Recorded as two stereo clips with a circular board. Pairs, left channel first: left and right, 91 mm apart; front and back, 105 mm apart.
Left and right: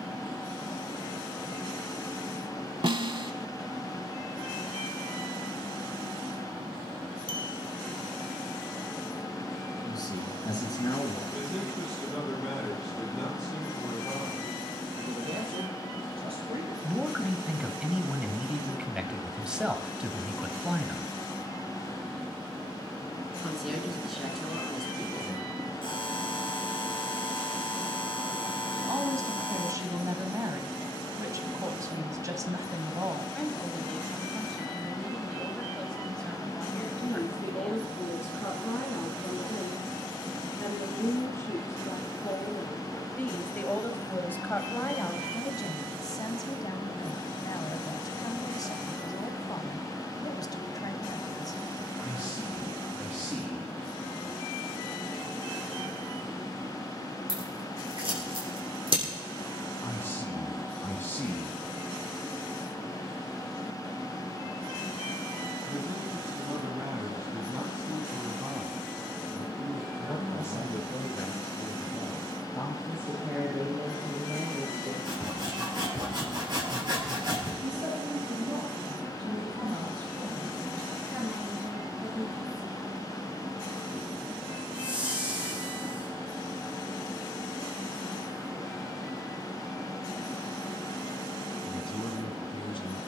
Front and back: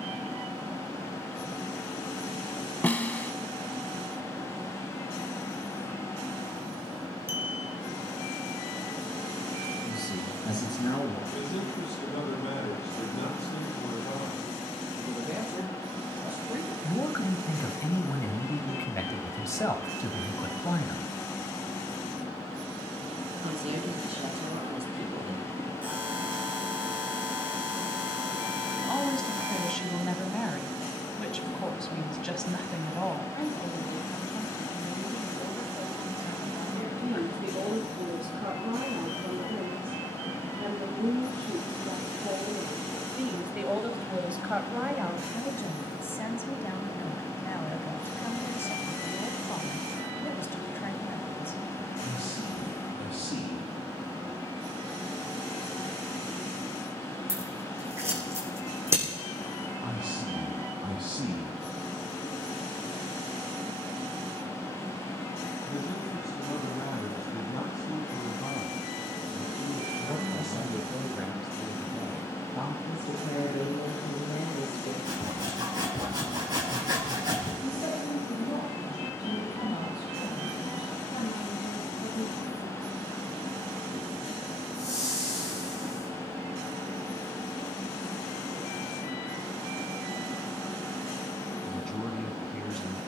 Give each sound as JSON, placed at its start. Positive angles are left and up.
{"t": 2.8, "sound": "a snare drum", "azimuth_deg": -70, "distance_m": 0.7}
{"t": 7.3, "sound": "a clink", "azimuth_deg": -115, "distance_m": 1.4}
{"t": 9.9, "sound": "a man speaking", "azimuth_deg": 45, "distance_m": 3.0}
{"t": 11.3, "sound": "a man speaking", "azimuth_deg": -5, "distance_m": 6.0}
{"t": 15.0, "sound": "a man speaking", "azimuth_deg": -105, "distance_m": 5.5}
{"t": 16.8, "sound": "a man speaking", "azimuth_deg": -20, "distance_m": 1.2}
{"t": 23.3, "sound": "a woman speaking", "azimuth_deg": 180, "distance_m": 2.5}
{"t": 25.8, "sound": "a buzzer", "azimuth_deg": 105, "distance_m": 2.5}
{"t": 28.7, "sound": "a woman speaking", "azimuth_deg": -80, "distance_m": 1.3}
{"t": 33.3, "sound": "a woman speaking", "azimuth_deg": 15, "distance_m": 1.2}
{"t": 36.8, "sound": "a woman speaking", "azimuth_deg": 145, "distance_m": 3.0}
{"t": 42.9, "sound": "a woman speaking", "azimuth_deg": 120, "distance_m": 1.3}
{"t": 45.3, "sound": "a woman speaking", "azimuth_deg": 60, "distance_m": 1.4}
{"t": 52.0, "sound": "a man speaking", "azimuth_deg": -15, "distance_m": 9.5}
{"t": 57.3, "sound": "scissors", "azimuth_deg": -115, "distance_m": 7.0}
{"t": 59.8, "sound": "a man speaking", "azimuth_deg": 150, "distance_m": 1.8}
{"t": 65.7, "sound": "a man speaking", "azimuth_deg": -40, "distance_m": 1.9}
{"t": 70.1, "sound": "a woman speaking", "azimuth_deg": 90, "distance_m": 1.3}
{"t": 72.8, "sound": "a woman speaking", "azimuth_deg": -20, "distance_m": 5.0}
{"t": 75.0, "sound": "sawing", "azimuth_deg": -130, "distance_m": 4.5}
{"t": 77.6, "sound": "a woman speaking", "azimuth_deg": -50, "distance_m": 8.0}
{"t": 81.1, "sound": "a woman speaking", "azimuth_deg": -20, "distance_m": 5.5}
{"t": 84.7, "sound": "a whoosh", "azimuth_deg": -15, "distance_m": 5.5}
{"t": 91.7, "sound": "a man speaking", "azimuth_deg": 80, "distance_m": 2.0}